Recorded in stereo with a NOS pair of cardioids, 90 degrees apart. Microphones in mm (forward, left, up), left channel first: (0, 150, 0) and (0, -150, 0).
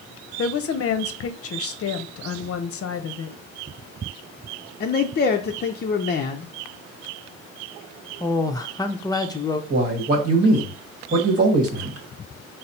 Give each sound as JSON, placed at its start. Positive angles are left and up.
{"t": 0.4, "sound": "a woman speaking", "azimuth_deg": 50, "distance_m": 0.8}
{"t": 4.8, "sound": "a man speaking", "azimuth_deg": 35, "distance_m": 0.5}
{"t": 8.2, "sound": "a man speaking", "azimuth_deg": 10, "distance_m": 0.7}
{"t": 9.7, "sound": "a man speaking", "azimuth_deg": -35, "distance_m": 1.3}